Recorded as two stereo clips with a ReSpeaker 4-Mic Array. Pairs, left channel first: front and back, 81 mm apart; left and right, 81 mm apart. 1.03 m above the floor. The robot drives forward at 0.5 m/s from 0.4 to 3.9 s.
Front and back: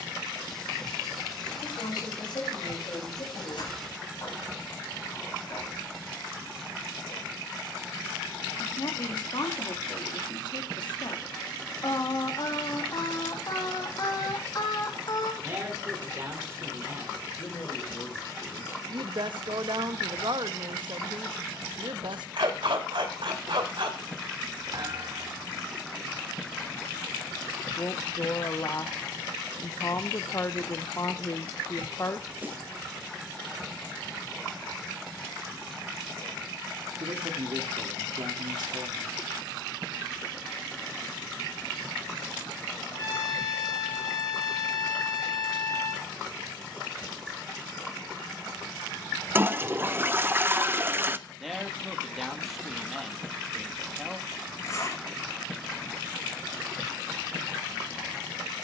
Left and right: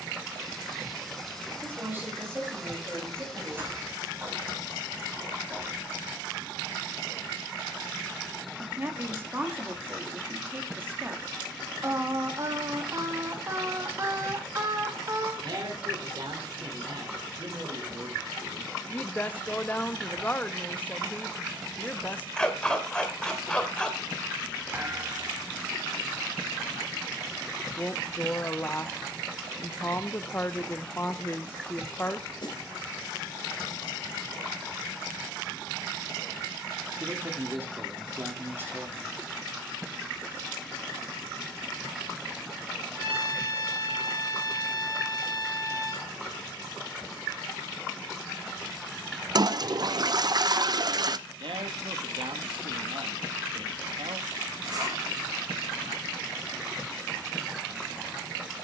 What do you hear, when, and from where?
1.6 s a woman speaking: 25° right, 6.5 m; by 3.7 s 30° right, 6 m
3.3 s a cupboard door: 25° right, 7.5 m
8.6 s a woman speaking: 25° right, 2 m
11.8 s singing: 40° right, 1.8 m
15.4 s a man speaking: 120° right, 3 m
17.3 s a man speaking: 55° right, 8.5 m
18.9 s a woman speaking: 160° left, 1.1 m
22.4 s a dog barking: 170° left, 1.8 m
24.7 s a thud: 150° right, 1.2 m
27.8 s a woman speaking: 35° left, 0.6 m
32.4 s a snare drum: 110° left, 3 m
37.0 s a man speaking: 155° right, 2.5 m
42.9 s a trumpet: 35° right, 7 m
49.4 s a toilet flushing: 120° right, 0.5 m
51.4 s a man speaking: 90° right, 1.4 m
54.6 s a zipper: 55° right, 10 m